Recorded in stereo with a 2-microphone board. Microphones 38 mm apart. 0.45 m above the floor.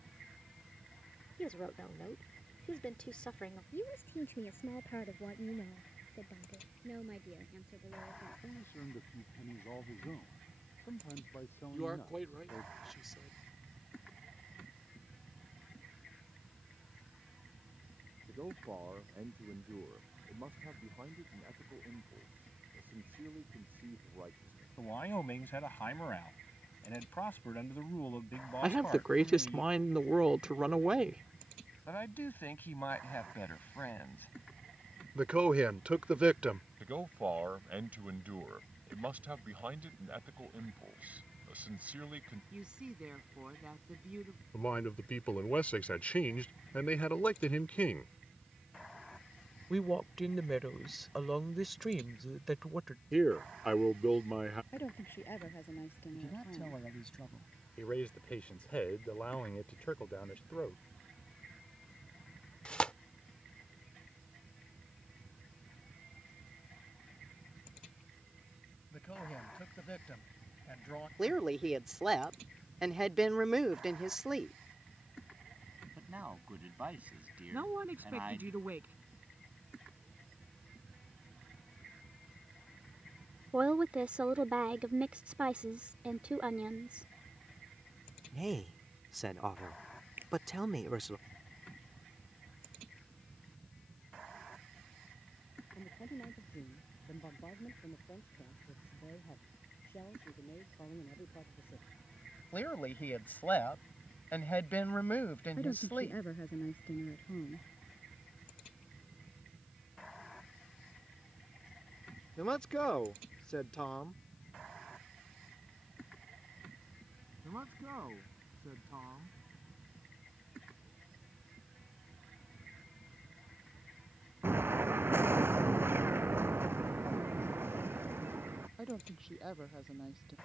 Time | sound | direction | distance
1.4 | a woman speaking | 30° left (ahead or behind) | ?
3.7 | a woman speaking | 75° left (ahead or behind) | ?
6.8 | a woman speaking | 20° right (ahead or behind) | ?
8.4 | a man speaking | 85° left | ?
11.7 | a man speaking | 5° right (ahead or behind) | ?
18.3 | a man speaking | 60° right (ahead or behind) | ?
24.8 | a man speaking | 65° left (ahead or behind) | ?
28.6 | a woman speaking | 25° right (ahead or behind) | ?
31.9 | a woman speaking | 65° left (ahead or behind) | ?
35.1 | a man speaking | 35° right (ahead or behind) | ?
36.8 | a man speaking | 45° right (ahead or behind) | ?
42.5 | a woman speaking | 25° right (ahead or behind) | ?
44.5 | a man speaking | 40° left (ahead or behind) | ?
49.7 | a woman speaking | centre (ahead or behind) | ?
53.1 | a man speaking | 10° right (ahead or behind) | ?
54.7 | a woman speaking | 85° left | ?
56.1 | a man speaking | 20° left (ahead or behind) | ?
57.8 | a man speaking | 35° left (ahead or behind) | ?
62.6 | tearing paper | 30° left (ahead or behind) | ?
68.9 | a man speaking | 35° left (ahead or behind) | ?
71.2 | a woman speaking | 15° right (ahead or behind) | ?
76.0 | a man speaking | 45° right (ahead or behind) | ?
77.5 | a man speaking | 55° right (ahead or behind) | ?
83.5 | a woman speaking | 40° right (ahead or behind) | ?
88.3 | a man speaking | centre (ahead or behind) | ?
90.2 | a finger snap | 60° right (ahead or behind) | ?
95.8 | a man speaking | 80° left | ?
102.5 | a woman speaking | 55° left (ahead or behind) | ?
105.6 | a woman speaking | 55° left (ahead or behind) | ?
112.4 | a man speaking | 20° left (ahead or behind) | ?
117.4 | a man speaking | 60° right (ahead or behind) | ?
124.4 | an explosion | 85° right | ?
128.8 | a woman speaking | 10° right (ahead or behind) | ?